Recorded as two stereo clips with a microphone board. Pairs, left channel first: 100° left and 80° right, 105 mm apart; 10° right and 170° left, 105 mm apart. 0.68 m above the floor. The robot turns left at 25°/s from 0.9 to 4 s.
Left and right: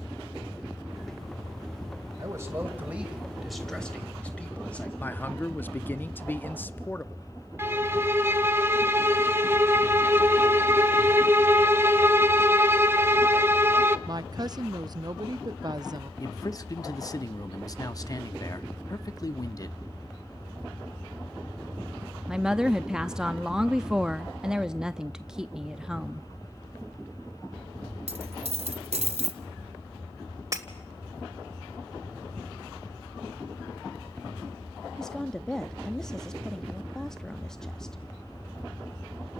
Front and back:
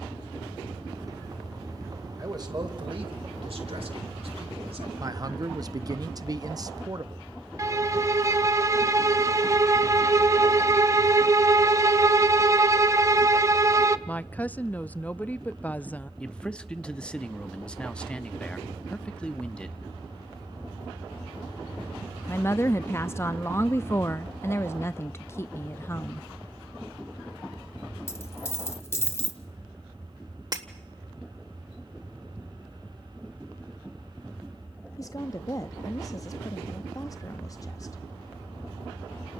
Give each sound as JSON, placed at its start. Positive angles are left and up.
{"t": 2.2, "sound": "a man speaking", "azimuth_deg": -135, "distance_m": 3.5}
{"t": 5.0, "sound": "a man speaking", "azimuth_deg": 155, "distance_m": 0.7}
{"t": 7.6, "sound": "a violin", "azimuth_deg": -135, "distance_m": 0.8}
{"t": 14.1, "sound": "a woman speaking", "azimuth_deg": -80, "distance_m": 0.6}
{"t": 16.2, "sound": "a man speaking", "azimuth_deg": 65, "distance_m": 1.0}
{"t": 22.3, "sound": "a woman speaking", "azimuth_deg": -5, "distance_m": 0.6}
{"t": 28.1, "sound": "a dropped coin", "azimuth_deg": -75, "distance_m": 1.7}
{"t": 30.5, "sound": "breaking glass", "azimuth_deg": -140, "distance_m": 1.7}
{"t": 35.0, "sound": "a woman speaking", "azimuth_deg": 20, "distance_m": 0.7}